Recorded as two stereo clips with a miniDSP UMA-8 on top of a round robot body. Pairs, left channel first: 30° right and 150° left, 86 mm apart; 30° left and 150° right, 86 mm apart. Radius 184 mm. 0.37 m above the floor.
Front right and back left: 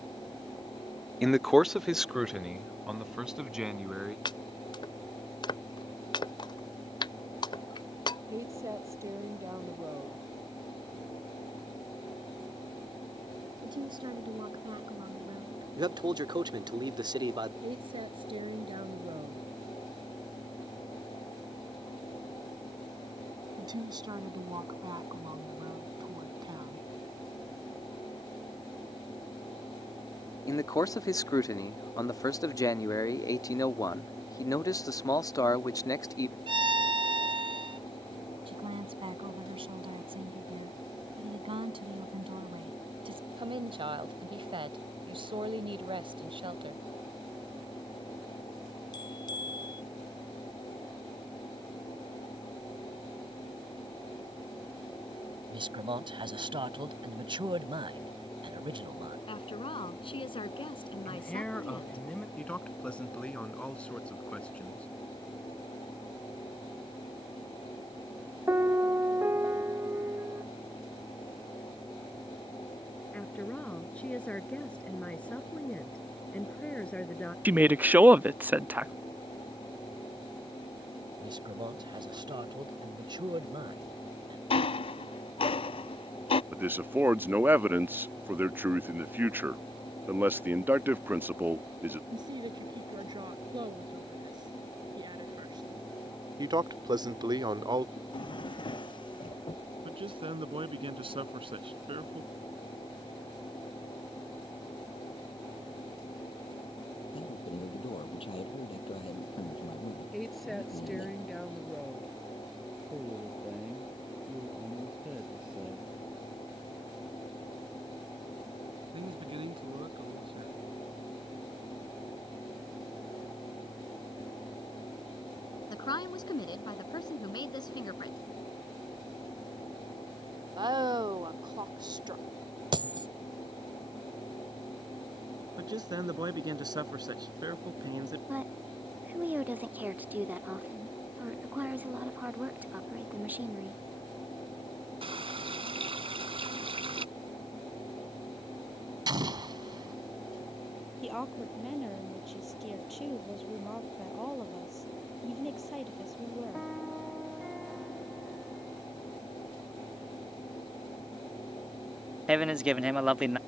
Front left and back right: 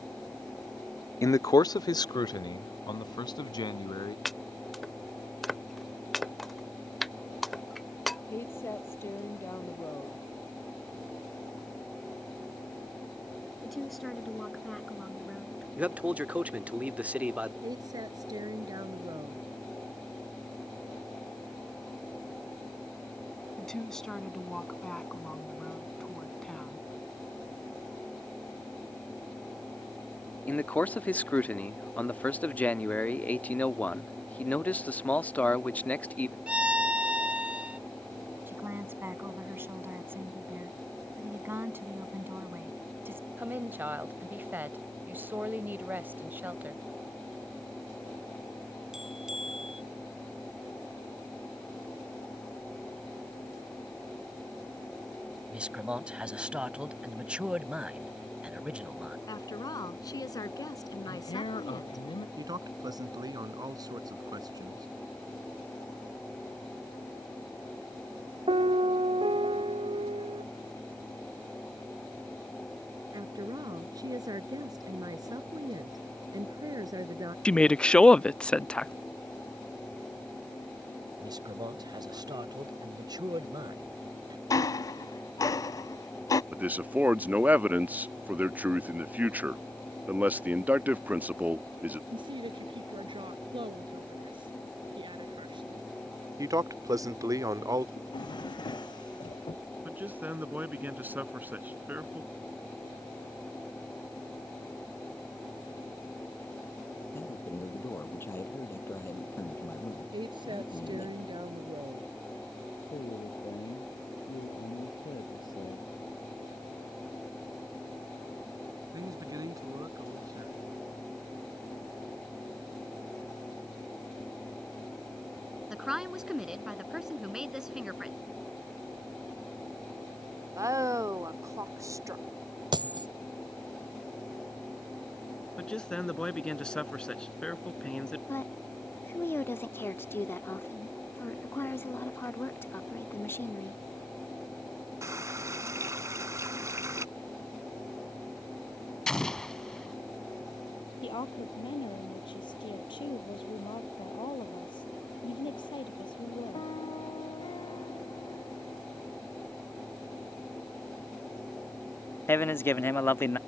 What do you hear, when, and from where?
1.2 s a man speaking: 60° left; by 4.2 s 65° left
4.2 s chopping: 60° right
8.3 s a woman speaking: 95° left
13.6 s a woman speaking: 120° left
15.8 s a man speaking: 140° left
17.6 s a woman speaking: 170° left
23.6 s a woman speaking: 115° left
30.5 s a man speaking: 35° right
36.5 s a violin: 135° left
38.5 s a woman speaking: 145° left
43.4 s a woman speaking: 145° left
48.9 s a bell: 65° right
55.5 s a man speaking: 135° left
59.3 s a woman speaking: 15° right
61.0 s a man speaking: 50° left
62.4 s a man speaking: 105° right
68.5 s a piano: 145° right
73.1 s a woman speaking: 105° right
77.5 s a woman speaking: 100° left
81.2 s a man speaking: 175° left
84.5 s ticking: 20° right
86.5 s a man speaking: 170° left
92.1 s a woman speaking: 175° right
96.4 s a man speaking: 170° left
98.0 s a drawer: 5° right
99.8 s a man speaking: 140° left
107.1 s a man speaking: 35° right
110.1 s a woman speaking: 120° right
112.9 s a man speaking: 70° left
118.9 s a man speaking: 165° left
125.7 s a woman speaking: 65° right
130.6 s a woman speaking: 165° left
132.7 s a dropped coin: straight behind
135.6 s a man speaking: 110° left
138.3 s a woman speaking: 85° left
145.0 s a running tap: 155° left
149.1 s an explosion: 115° left
151.0 s a woman speaking: 60° left
156.5 s a piano: 60° left
162.3 s a man speaking: 75° left